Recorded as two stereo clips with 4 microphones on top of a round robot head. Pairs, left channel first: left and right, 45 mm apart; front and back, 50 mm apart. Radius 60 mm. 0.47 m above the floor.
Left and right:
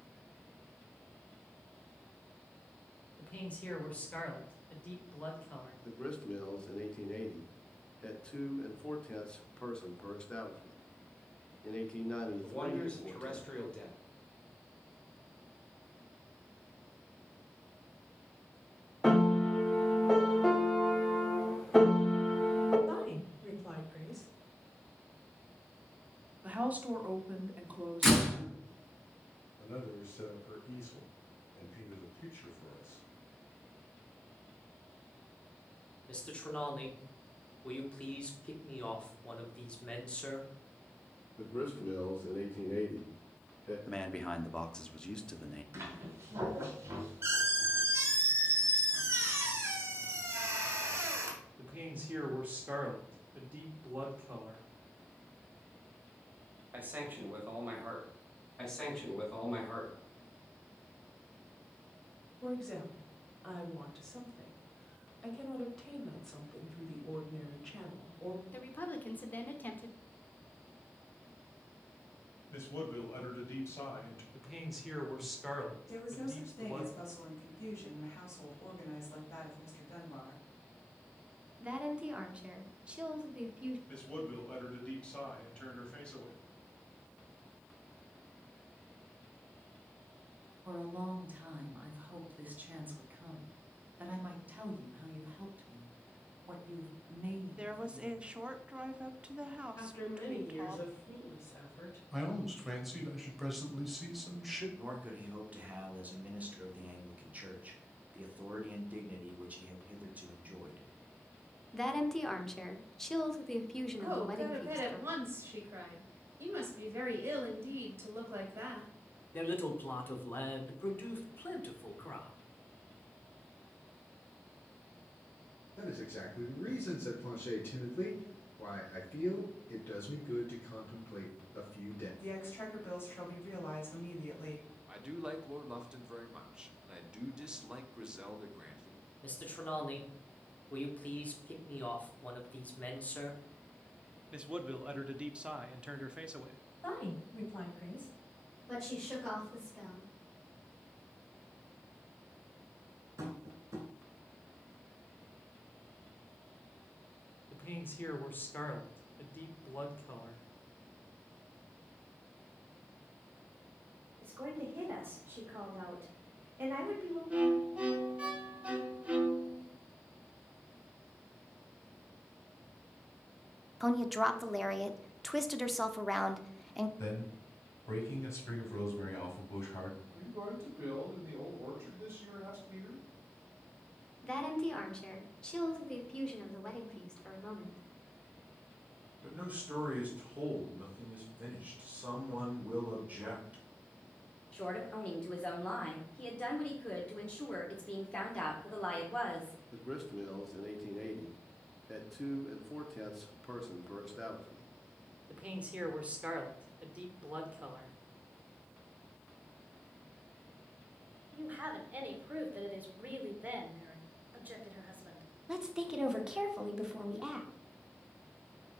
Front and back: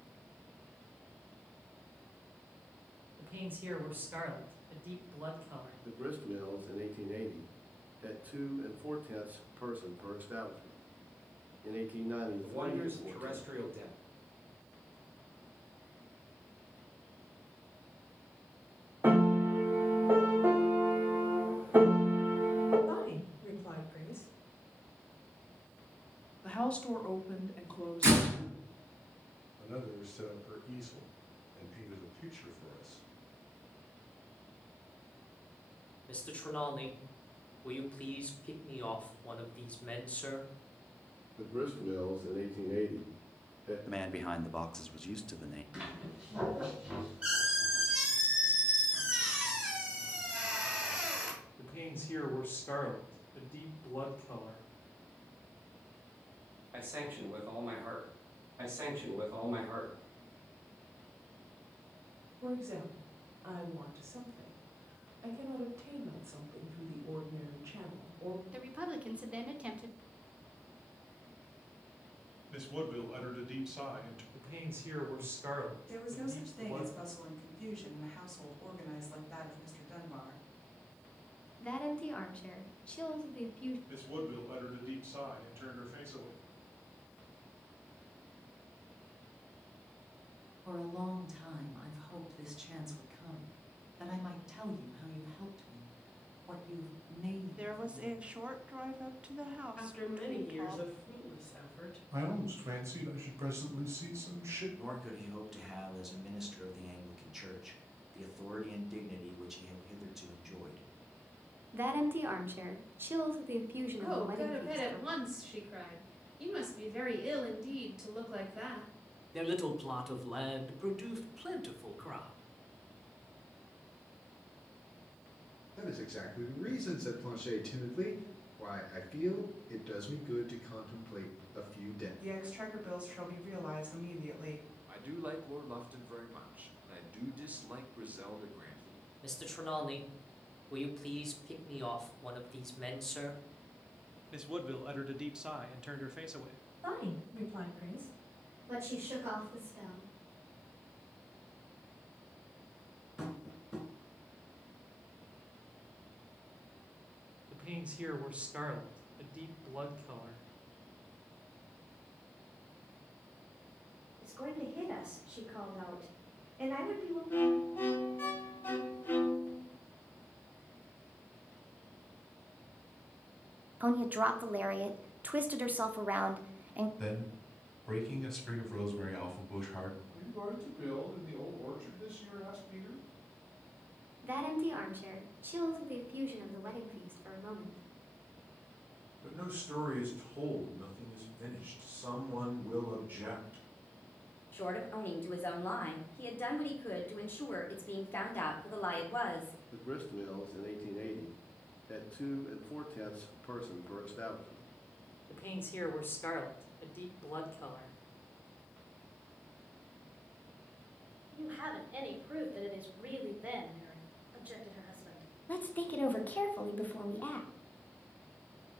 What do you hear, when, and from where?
3.2 s a man speaking: 145° left, 2.5 m
5.8 s a man speaking: 150° left, 1.3 m
12.4 s a man speaking: 150° left, 1.9 m
19.0 s a piano: 170° left, 1.4 m
22.9 s a woman speaking: 5° left, 2.0 m
26.4 s a woman speaking: 55° right, 1.1 m
28.0 s a door slam: straight behind, 3.5 m
29.6 s a man speaking: 85° left, 3.5 m
36.1 s a man speaking: 40° left, 1.6 m
41.4 s a man speaking: 125° left, 3 m
43.9 s a man speaking: 55° left, 0.8 m
45.7 s a squeak: 110° right, 2 m
51.6 s a man speaking: 40° right, 1.1 m
56.7 s a man speaking: 135° right, 2 m
58.6 s a man speaking: 170° left, 4 m
62.4 s a woman speaking: 170° left, 2 m
68.5 s a woman speaking: 125° left, 1.2 m
72.5 s a man speaking: 100° left, 2.5 m
74.3 s a man speaking: 175° right, 1.6 m
75.9 s a woman speaking: 90° left, 3 m
81.6 s a woman speaking: 50° right, 1.1 m
83.9 s a man speaking: 155° left, 3.5 m
90.7 s a woman speaking: 105° right, 1.6 m
97.6 s a woman speaking: 135° right, 0.8 m
99.8 s a woman speaking: 80° left, 2 m
102.1 s a man speaking: 175° right, 1.8 m
104.8 s a man speaking: 105° right, 1.6 m
111.7 s a woman speaking: 170° left, 1.0 m
114.0 s a woman speaking: 105° right, 2 m
119.3 s a man speaking: 95° left, 1.6 m
125.8 s a man speaking: 80° left, 2 m
132.2 s a woman speaking: 120° left, 3 m
134.9 s a man speaking: 150° right, 1.1 m
139.2 s a man speaking: 75° left, 1.5 m
144.3 s a man speaking: 125° right, 0.7 m
146.8 s a woman speaking: 140° left, 3.5 m
148.7 s a woman speaking: 170° left, 2.5 m
153.2 s tapping: 95° right, 1.6 m
157.5 s a man speaking: 120° left, 1.1 m
164.2 s a woman speaking: 115° right, 1.7 m
167.3 s a violin: 35° right, 0.7 m
173.8 s a woman speaking: straight behind, 0.8 m
177.0 s a man speaking: 80° left, 3 m
180.1 s a man speaking: 120° right, 2 m
184.2 s a woman speaking: 155° left, 1.7 m
189.2 s a man speaking: 140° right, 2 m
194.5 s a woman speaking: 30° left, 1.2 m
199.7 s a man speaking: straight ahead, 0.9 m
205.3 s a man speaking: 35° right, 1.3 m
211.3 s a woman speaking: 130° right, 1.5 m
215.5 s a woman speaking: 25° right, 1.1 m